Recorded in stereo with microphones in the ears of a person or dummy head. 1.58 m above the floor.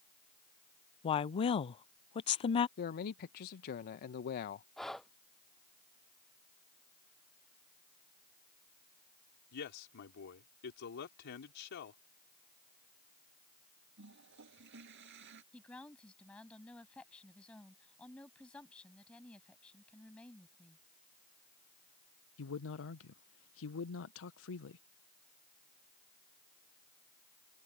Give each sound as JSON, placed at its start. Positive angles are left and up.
{"t": 1.0, "sound": "a woman speaking", "side_deg": 30}
{"t": 2.8, "sound": "a man speaking", "side_deg": 50}
{"t": 4.8, "sound": "breathing", "side_deg": 5}
{"t": 9.5, "sound": "a man speaking", "side_deg": 65}
{"t": 14.0, "sound": "a toilet flushing", "side_deg": -60}
{"t": 15.5, "sound": "a woman speaking", "side_deg": 5}
{"t": 22.4, "sound": "a man speaking", "side_deg": 75}